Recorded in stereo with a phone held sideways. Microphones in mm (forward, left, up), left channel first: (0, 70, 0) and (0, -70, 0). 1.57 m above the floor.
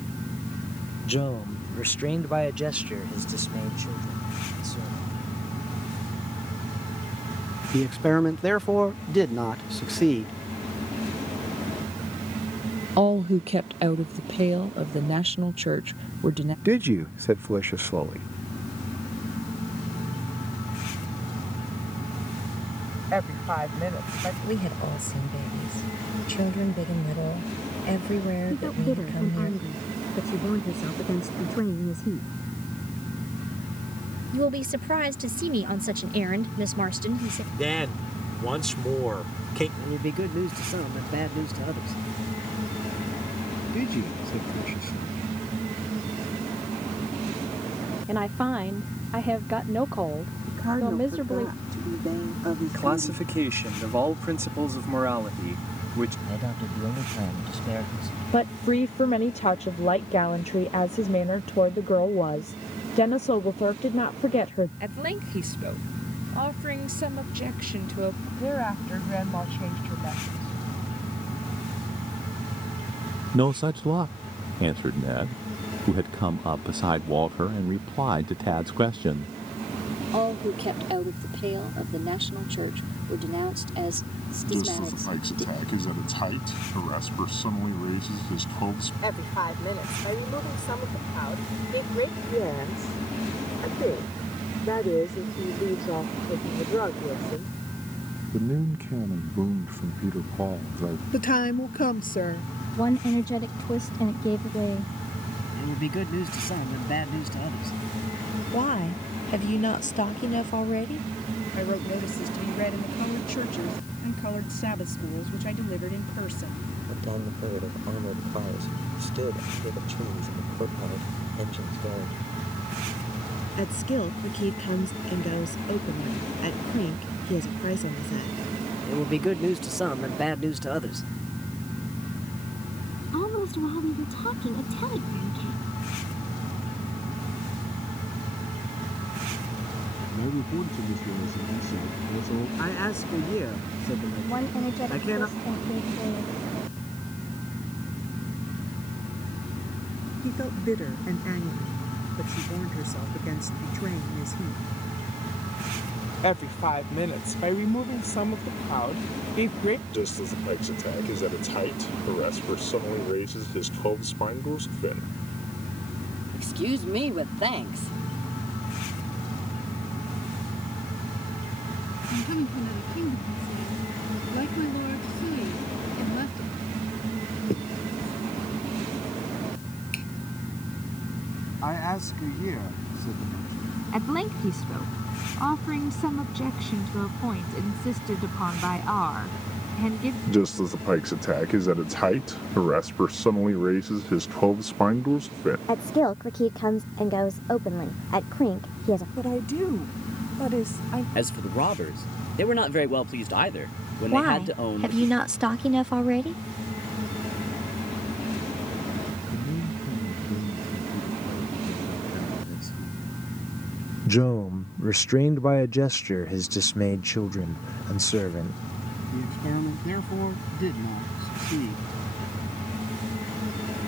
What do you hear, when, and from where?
1.1 s a man speaking: 45° left (ahead or behind); by 5.2 s 30° right (ahead or behind)
7.7 s a man speaking: centre (ahead or behind)
13.0 s a woman speaking: 40° right (ahead or behind)
16.6 s a man speaking: 15° right (ahead or behind)
23.1 s a woman speaking: 10° right (ahead or behind)
24.4 s a woman speaking: 70° left (ahead or behind)
28.5 s a woman speaking: 20° left (ahead or behind)
34.3 s a woman speaking: 70° right (ahead or behind)
37.5 s a man speaking: 5° left (ahead or behind)
39.8 s a man speaking: 85° right
43.7 s a man speaking: 85° left
48.1 s a woman speaking: 10° right (ahead or behind)
50.5 s a woman speaking: 25° right (ahead or behind)
52.7 s a man speaking: 20° right (ahead or behind)
56.2 s a man speaking: 5° right (ahead or behind)
58.3 s a woman speaking: 45° left (ahead or behind)
64.8 s a woman speaking: 70° right (ahead or behind)
68.4 s a woman speaking: 10° left (ahead or behind)
73.3 s a man speaking: 30° right (ahead or behind)
80.1 s a woman speaking: 40° right (ahead or behind)
84.5 s a man speaking: 35° left (ahead or behind)
89.0 s a woman speaking: 30° left (ahead or behind)
92.2 s a woman speaking: 25° left (ahead or behind)
98.3 s a man speaking: 15° right (ahead or behind)
101.1 s a woman speaking: 70° left (ahead or behind)
102.8 s a woman speaking: 25° left (ahead or behind)
105.5 s a man speaking: 80° left
108.5 s a woman speaking: 60° left (ahead or behind)
111.5 s a woman speaking: 70° left (ahead or behind)
116.9 s a man speaking: 45° right (ahead or behind)
123.6 s a woman speaking: 55° left (ahead or behind)
128.8 s a man speaking: 5° right (ahead or behind)
133.1 s a woman speaking: 40° left (ahead or behind)
140.1 s a man speaking: 45° left (ahead or behind)
142.6 s a man speaking: 15° left (ahead or behind)
144.3 s a woman speaking: 25° left (ahead or behind)
150.2 s a woman speaking: 20° left (ahead or behind)
156.2 s a woman speaking: 45° left (ahead or behind)
159.9 s a man speaking: 50° left (ahead or behind)
166.3 s a woman speaking: 45° right (ahead or behind)
172.1 s a woman speaking: 75° left (ahead or behind)
177.5 s a finger snap: 80° left
181.6 s a man speaking: 20° left (ahead or behind)
183.9 s a woman speaking: centre (ahead or behind)
190.3 s a man speaking: 5° right (ahead or behind)
195.7 s a woman speaking: 25° left (ahead or behind)
199.2 s a woman speaking: 15° left (ahead or behind)
201.2 s a man speaking: 70° left (ahead or behind)
204.1 s a woman speaking: 5° right (ahead or behind)
209.3 s a man speaking: 90° left
214.1 s a man speaking: 20° left (ahead or behind)
219.1 s a man speaking: 80° left